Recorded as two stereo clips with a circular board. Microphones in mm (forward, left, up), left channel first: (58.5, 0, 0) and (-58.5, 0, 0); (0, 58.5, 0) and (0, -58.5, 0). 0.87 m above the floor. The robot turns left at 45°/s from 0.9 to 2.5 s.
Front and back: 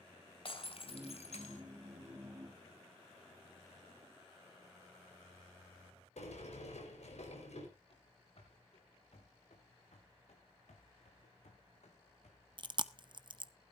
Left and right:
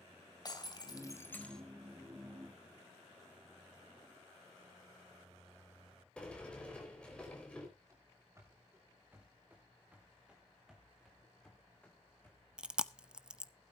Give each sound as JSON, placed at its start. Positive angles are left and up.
{"t": 0.5, "sound": "breaking glass", "azimuth_deg": 35, "distance_m": 2.0}
{"t": 6.2, "sound": "a sliding door", "azimuth_deg": 10, "distance_m": 4.5}
{"t": 7.9, "sound": "running footsteps", "azimuth_deg": -25, "distance_m": 5.0}
{"t": 12.6, "sound": "chewing", "azimuth_deg": -170, "distance_m": 0.6}